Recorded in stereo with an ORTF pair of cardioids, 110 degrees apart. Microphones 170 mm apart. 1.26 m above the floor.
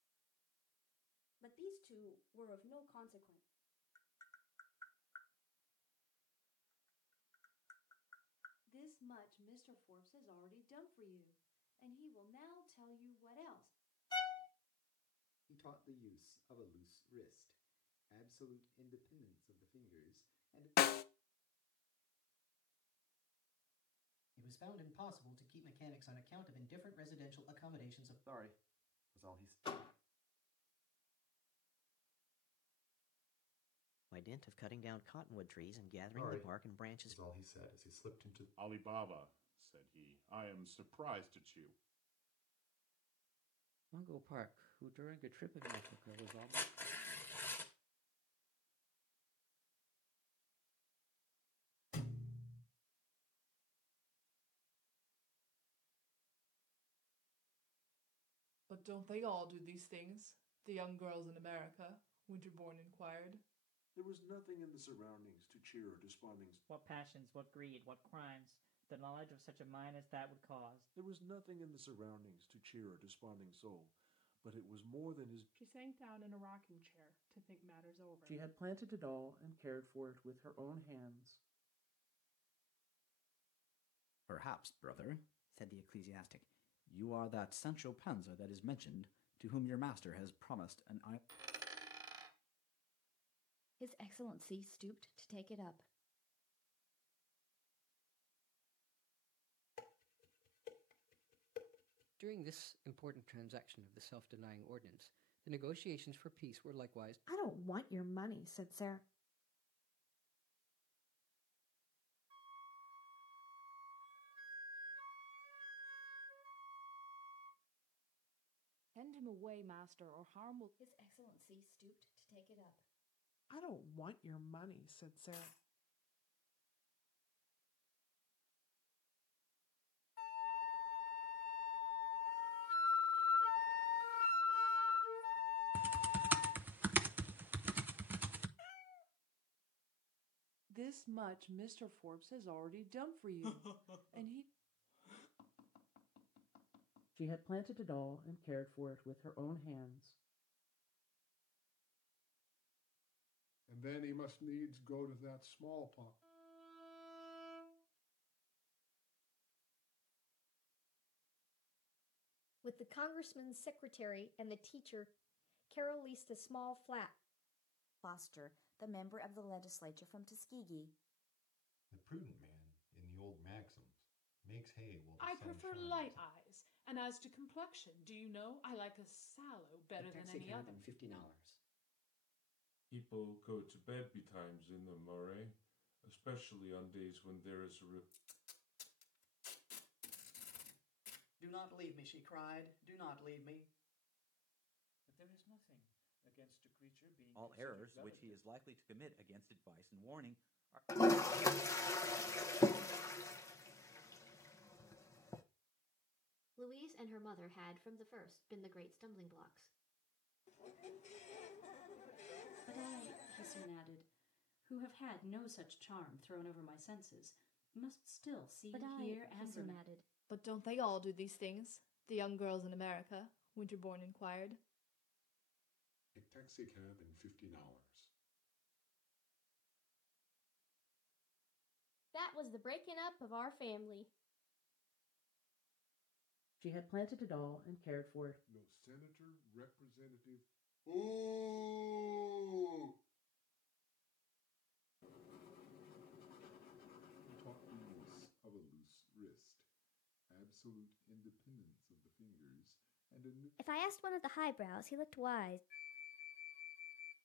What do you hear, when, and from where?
1.4 s a woman speaking: 60° left, 2.5 m
4.0 s tapping: 20° left, 1.0 m
8.7 s a woman speaking: 55° left, 2.5 m
14.1 s a violin: 25° left, 1.2 m
15.5 s a man speaking: 60° left, 3 m
20.8 s a snare drum: 65° left, 0.7 m
24.4 s a man speaking: 65° left, 3 m
28.3 s a man speaking: 10° right, 2.0 m
29.6 s a door slam: 30° left, 1.7 m
34.1 s a man speaking: 70° left, 0.6 m
36.2 s a man speaking: 65° left, 3 m
38.6 s a man speaking: 35° right, 1.2 m
43.9 s a man speaking: 60° right, 0.8 m
45.6 s tearing paper: 15° left, 1.7 m
51.9 s a thud: 60° left, 2.5 m
58.7 s a woman speaking: 45° right, 1.3 m
64.0 s a man speaking: 70° left, 2.5 m
66.7 s a man speaking: 50° right, 0.8 m
71.0 s a man speaking: 35° right, 1.1 m
75.5 s a woman speaking: 10° right, 1.5 m
78.3 s a woman speaking: 15° right, 1.3 m
84.3 s a man speaking: 70° left, 0.6 m
91.3 s a dropped coin: 25° right, 1.8 m
93.8 s a woman speaking: 5° left, 1.0 m
99.8 s dishes clattering: 70° left, 3 m
102.2 s a man speaking: 60° right, 0.5 m
107.3 s a woman speaking: 20° left, 1.2 m
112.3 s a flute: 30° right, 1.9 m
119.0 s a woman speaking: 45° right, 0.7 m
120.8 s a woman speaking: 55° left, 2.5 m
123.5 s a woman speaking: 30° left, 0.8 m
125.3 s a dropped coin: 65° left, 3 m
130.2 s a flute: 60° left, 2 m
135.8 s typing on a keyboard: 10° right, 0.6 m
138.6 s a cat meowing: 65° left, 3 m
140.7 s a woman speaking: 60° right, 1.0 m
143.4 s laughter: 45° left, 1.6 m
145.4 s tapping: 70° left, 2.5 m
147.2 s a woman speaking: 30° left, 0.8 m
153.7 s a man speaking: 60° left, 2.0 m
156.2 s a violin: straight ahead, 1.9 m
162.6 s a woman speaking: 35° left, 1.0 m
168.0 s a woman speaking: 20° left, 0.9 m
171.9 s a man speaking: 65° left, 3 m
175.2 s a woman speaking: 40° left, 1.8 m
180.0 s a man speaking: 65° left, 2.5 m
182.9 s a man speaking: 40° left, 2 m
188.1 s tape being pulled: 70° left, 2.5 m
191.4 s a man speaking: 60° left, 3 m
195.1 s a man speaking: 60° left, 3 m
197.3 s a man speaking: 15° right, 1.0 m
200.9 s a toilet flushing: 20° left, 1.1 m
206.6 s a woman speaking: straight ahead, 1.7 m
210.5 s a squeak: 45° left, 0.7 m
212.7 s a woman speaking: 50° left, 2.5 m
218.7 s a woman speaking: 45° right, 0.8 m
220.3 s a woman speaking: 45° left, 0.9 m
226.2 s a man speaking: 65° left, 2.5 m
232.1 s a woman speaking: 25° left, 1.3 m
236.6 s a woman speaking: 65° left, 1.1 m
238.5 s a man speaking: 60° left, 1.6 m
240.9 s a shout: 50° left, 2 m
245.0 s writing: 65° left, 1.8 m
247.3 s a man speaking: 55° left, 2.5 m
253.6 s a woman speaking: 55° left, 0.5 m
255.7 s a flute: 60° left, 1.2 m